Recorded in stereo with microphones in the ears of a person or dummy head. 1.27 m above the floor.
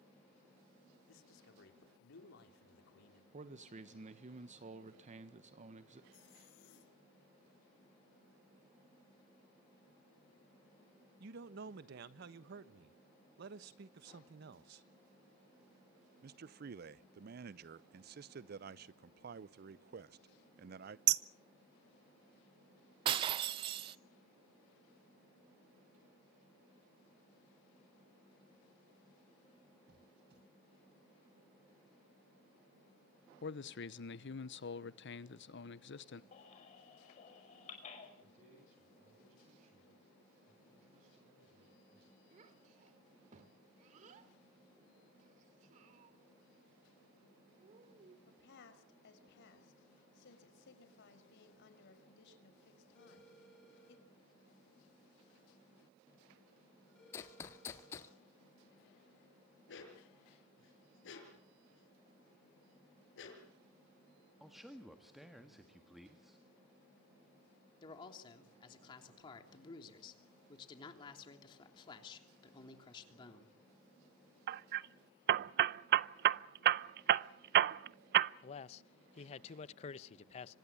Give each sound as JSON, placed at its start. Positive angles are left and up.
{"t": 1.1, "sound": "a man speaking", "side_deg": 70, "distance_m": 3.0}
{"t": 3.3, "sound": "a man speaking", "side_deg": -40, "distance_m": 1.5}
{"t": 6.1, "sound": "a zipper", "side_deg": 65, "distance_m": 4.5}
{"t": 11.2, "sound": "a man speaking", "side_deg": -65, "distance_m": 1.2}
{"t": 16.2, "sound": "a man speaking", "side_deg": -55, "distance_m": 0.7}
{"t": 21.1, "sound": "hammering", "side_deg": -55, "distance_m": 0.5}
{"t": 23.1, "sound": "breaking glass", "side_deg": -35, "distance_m": 0.6}
{"t": 29.9, "sound": "a squeak", "side_deg": -60, "distance_m": 6.5}
{"t": 33.4, "sound": "a man speaking", "side_deg": 60, "distance_m": 1.1}
{"t": 36.3, "sound": "a baby crying", "side_deg": 40, "distance_m": 5.0}
{"t": 38.2, "sound": "a man speaking", "side_deg": -55, "distance_m": 9.5}
{"t": 42.3, "sound": "a child speaking", "side_deg": -45, "distance_m": 3.0}
{"t": 48.3, "sound": "a woman speaking", "side_deg": 65, "distance_m": 5.5}
{"t": 53.0, "sound": "a phone ringing", "side_deg": 5, "distance_m": 6.0}
{"t": 57.1, "sound": "running footsteps", "side_deg": 20, "distance_m": 1.4}
{"t": 59.7, "sound": "a dog barking", "side_deg": 75, "distance_m": 6.5}
{"t": 64.4, "sound": "a man speaking", "side_deg": -5, "distance_m": 1.7}
{"t": 67.8, "sound": "a man speaking", "side_deg": 30, "distance_m": 3.5}
{"t": 74.5, "sound": "hammering", "side_deg": -60, "distance_m": 0.6}
{"t": 78.4, "sound": "a man speaking", "side_deg": 40, "distance_m": 0.9}